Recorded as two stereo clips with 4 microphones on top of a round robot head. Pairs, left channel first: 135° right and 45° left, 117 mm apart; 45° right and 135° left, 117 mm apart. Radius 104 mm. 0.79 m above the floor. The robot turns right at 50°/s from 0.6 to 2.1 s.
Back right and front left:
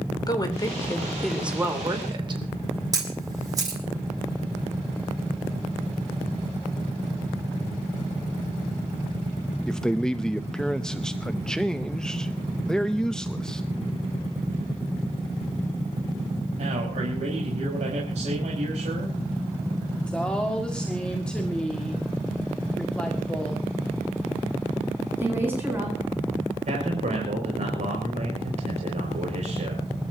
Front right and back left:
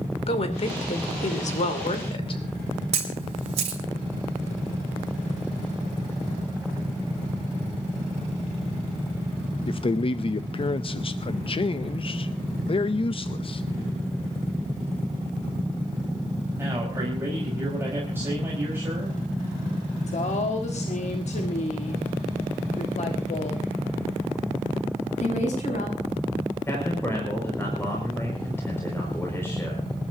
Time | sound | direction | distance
0.3 | a woman speaking | 80° right | 3 m
2.9 | a camera shutter | 105° left | 5.5 m
9.7 | a man speaking | 55° right | 0.7 m
16.6 | a man speaking | 65° left | 4.5 m
20.1 | a woman speaking | 55° right | 2.0 m
25.2 | a woman speaking | 25° right | 8 m
26.7 | a man speaking | 25° left | 5 m